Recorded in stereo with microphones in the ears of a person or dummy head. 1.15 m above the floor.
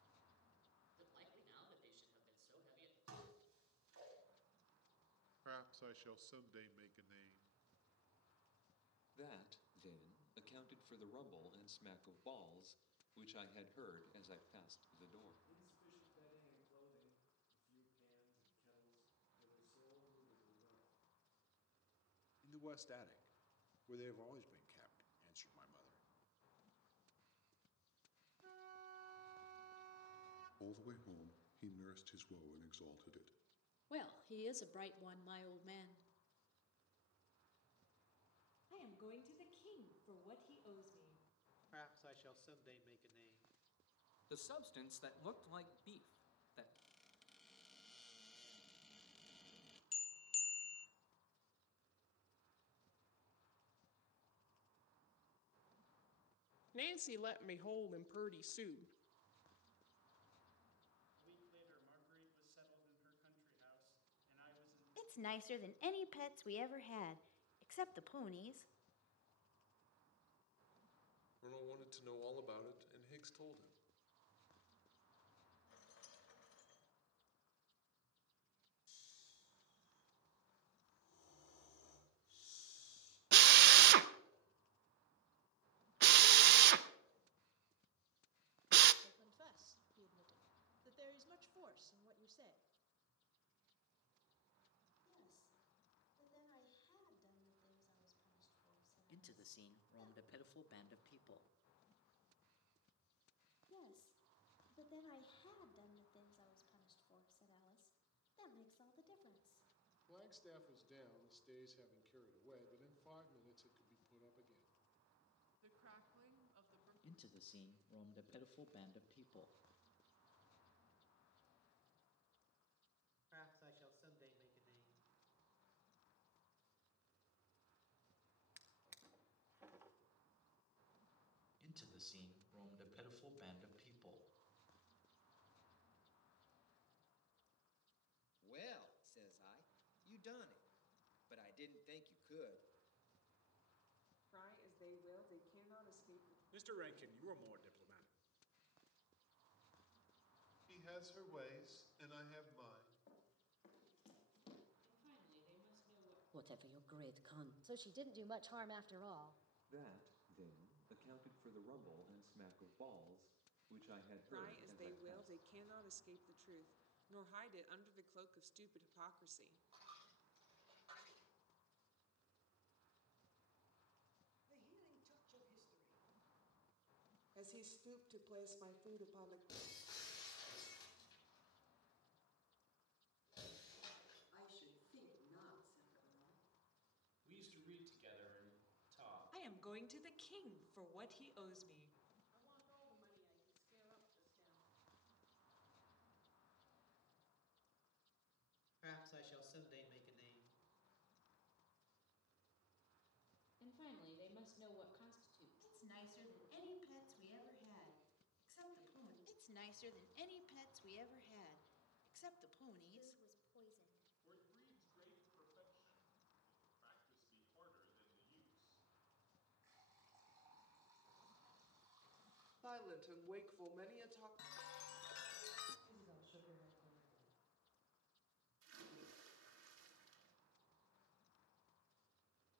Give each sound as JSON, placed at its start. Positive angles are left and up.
{"t": 1.0, "sound": "a man speaking", "side_deg": -55, "distance_m": 5.0}
{"t": 3.1, "sound": "dishes clattering", "side_deg": -85, "distance_m": 7.5}
{"t": 5.5, "sound": "a man speaking", "side_deg": -70, "distance_m": 0.7}
{"t": 9.2, "sound": "a man speaking", "side_deg": 35, "distance_m": 1.0}
{"t": 15.4, "sound": "a man speaking", "side_deg": 70, "distance_m": 4.5}
{"t": 22.4, "sound": "a man speaking", "side_deg": 20, "distance_m": 0.8}
{"t": 28.4, "sound": "a flute", "side_deg": -45, "distance_m": 0.9}
{"t": 30.6, "sound": "a man speaking", "side_deg": 45, "distance_m": 0.8}
{"t": 33.9, "sound": "a woman speaking", "side_deg": 35, "distance_m": 0.9}
{"t": 38.7, "sound": "a woman speaking", "side_deg": 35, "distance_m": 1.8}
{"t": 41.7, "sound": "a man speaking", "side_deg": 5, "distance_m": 1.1}
{"t": 44.3, "sound": "a man speaking", "side_deg": 70, "distance_m": 0.9}
{"t": 46.8, "sound": "a squeak", "side_deg": 5, "distance_m": 1.0}
{"t": 49.9, "sound": "a bell", "side_deg": 5, "distance_m": 0.6}
{"t": 56.7, "sound": "a woman speaking", "side_deg": 40, "distance_m": 0.5}
{"t": 61.2, "sound": "a man speaking", "side_deg": -80, "distance_m": 3.5}
{"t": 65.0, "sound": "a woman speaking", "side_deg": 40, "distance_m": 0.5}
{"t": 71.4, "sound": "a man speaking", "side_deg": 65, "distance_m": 1.3}
{"t": 75.7, "sound": "a rattle", "side_deg": 80, "distance_m": 2.5}
{"t": 78.9, "sound": "snoring", "side_deg": 75, "distance_m": 9.0}
{"t": 83.3, "sound": "a drill", "side_deg": -55, "distance_m": 0.6}
{"t": 89.0, "sound": "a woman speaking", "side_deg": -20, "distance_m": 1.1}
{"t": 95.0, "sound": "a woman speaking", "side_deg": 25, "distance_m": 4.5}
{"t": 99.1, "sound": "a man speaking", "side_deg": 55, "distance_m": 1.1}
{"t": 103.7, "sound": "a woman speaking", "side_deg": 25, "distance_m": 1.8}
{"t": 110.1, "sound": "a man speaking", "side_deg": 5, "distance_m": 2.5}
{"t": 115.6, "sound": "a woman speaking", "side_deg": -80, "distance_m": 1.6}
{"t": 117.0, "sound": "a man speaking", "side_deg": 35, "distance_m": 0.9}
{"t": 123.3, "sound": "a man speaking", "side_deg": -15, "distance_m": 3.0}
{"t": 128.6, "sound": "a drawer", "side_deg": -15, "distance_m": 0.9}
{"t": 131.6, "sound": "a man speaking", "side_deg": 0, "distance_m": 4.0}
{"t": 138.4, "sound": "a man speaking", "side_deg": 55, "distance_m": 1.2}
{"t": 144.3, "sound": "a woman speaking", "side_deg": 20, "distance_m": 2.0}
{"t": 146.5, "sound": "a man speaking", "side_deg": -55, "distance_m": 1.3}
{"t": 150.7, "sound": "a man speaking", "side_deg": -5, "distance_m": 2.5}
{"t": 153.1, "sound": "running footsteps", "side_deg": 45, "distance_m": 3.5}
{"t": 154.8, "sound": "a woman speaking", "side_deg": -40, "distance_m": 9.0}
{"t": 156.3, "sound": "a woman speaking", "side_deg": -25, "distance_m": 0.9}
{"t": 157.6, "sound": "a woman speaking", "side_deg": -25, "distance_m": 0.7}
{"t": 159.7, "sound": "a man speaking", "side_deg": -45, "distance_m": 1.0}
{"t": 164.3, "sound": "a woman speaking", "side_deg": -35, "distance_m": 0.8}
{"t": 169.7, "sound": "a dropped coin", "side_deg": -30, "distance_m": 8.5}
{"t": 174.5, "sound": "a man speaking", "side_deg": -45, "distance_m": 5.5}
{"t": 177.3, "sound": "a woman speaking", "side_deg": -30, "distance_m": 1.9}
{"t": 179.5, "sound": "breaking glass", "side_deg": 30, "distance_m": 9.0}
{"t": 184.3, "sound": "a woman speaking", "side_deg": 85, "distance_m": 8.5}
{"t": 187.2, "sound": "a man speaking", "side_deg": -35, "distance_m": 3.5}
{"t": 189.3, "sound": "a woman speaking", "side_deg": 5, "distance_m": 1.8}
{"t": 192.3, "sound": "a woman speaking", "side_deg": -15, "distance_m": 7.5}
{"t": 198.8, "sound": "a man speaking", "side_deg": 65, "distance_m": 3.5}
{"t": 203.6, "sound": "a woman speaking", "side_deg": 35, "distance_m": 2.0}
{"t": 205.6, "sound": "a woman speaking", "side_deg": 80, "distance_m": 5.5}
{"t": 209.3, "sound": "a woman speaking", "side_deg": 60, "distance_m": 1.6}
{"t": 212.8, "sound": "a woman speaking", "side_deg": 75, "distance_m": 2.0}
{"t": 214.2, "sound": "a man speaking", "side_deg": 20, "distance_m": 7.0}
{"t": 219.6, "sound": "a running tap", "side_deg": -15, "distance_m": 7.5}
{"t": 222.6, "sound": "a woman speaking", "side_deg": -5, "distance_m": 2.5}
{"t": 224.4, "sound": "a chime", "side_deg": 75, "distance_m": 0.7}
{"t": 225.9, "sound": "a woman speaking", "side_deg": -25, "distance_m": 3.5}
{"t": 228.6, "sound": "a splash", "side_deg": -85, "distance_m": 2.0}